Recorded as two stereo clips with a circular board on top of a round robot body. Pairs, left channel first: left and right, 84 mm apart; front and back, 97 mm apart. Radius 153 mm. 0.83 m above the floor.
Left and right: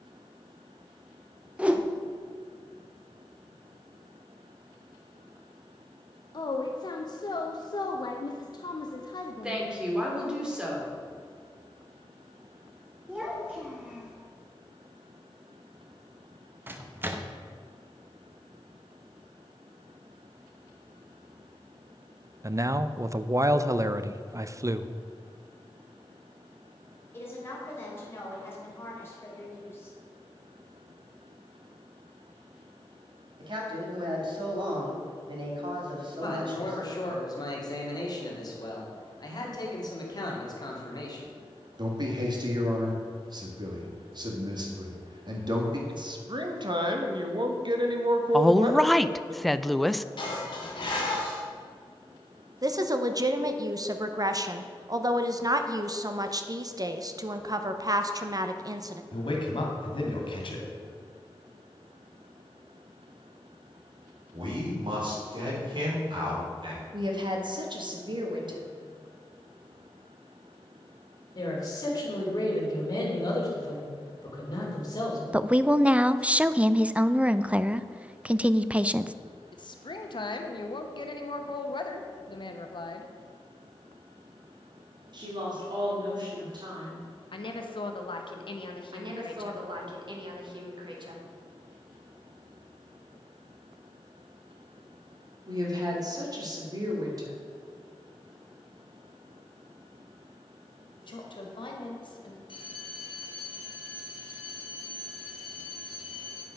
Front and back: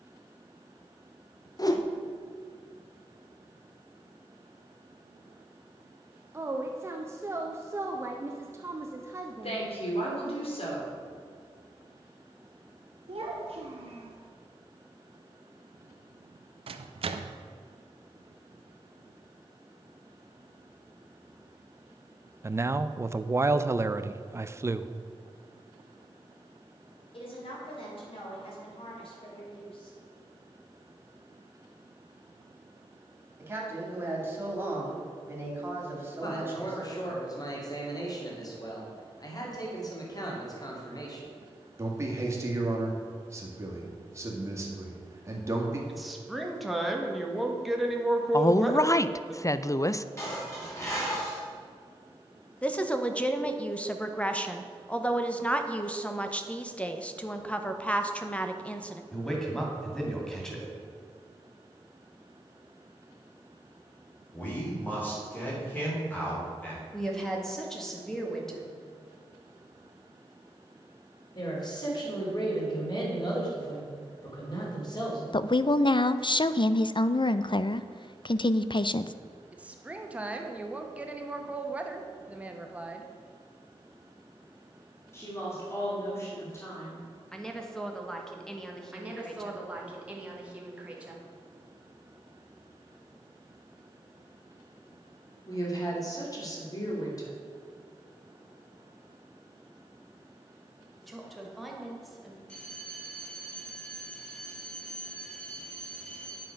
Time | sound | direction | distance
1.6 | a whoosh | 20° right | 1.1 m
6.3 | a woman speaking | 120° left | 0.8 m
9.4 | a woman speaking | 10° right | 3 m
13.1 | a child speaking | 175° right | 2 m
16.7 | a microwave | 160° right | 0.6 m
22.4 | a man speaking | 125° right | 0.6 m
27.1 | a woman speaking | 25° left | 3.5 m
33.4 | a man speaking | 115° right | 2.5 m
36.2 | a man speaking | 50° left | 2 m
41.8 | a man speaking | 120° right | 2 m
45.9 | a woman speaking | 90° right | 1.6 m
48.3 | a woman speaking | straight ahead | 0.6 m
50.2 | dishes clattering | 65° left | 2.5 m
52.6 | a woman speaking | 70° right | 1.0 m
59.1 | a man speaking | 85° left | 2.5 m
64.3 | a man speaking | 70° right | 4 m
66.9 | a woman speaking | 85° right | 2 m
71.3 | a man speaking | 45° left | 3 m
75.3 | a woman speaking | 20° right | 0.5 m
79.5 | a woman speaking | 105° left | 1.1 m
85.1 | a woman speaking | 60° right | 2.5 m
87.3 | a woman speaking | 85° left | 1.4 m
88.9 | a woman speaking | 105° right | 2 m
95.5 | a woman speaking | 50° right | 2.5 m
101.1 | a woman speaking | 90° left | 2 m
102.5 | a bell | 75° left | 2.5 m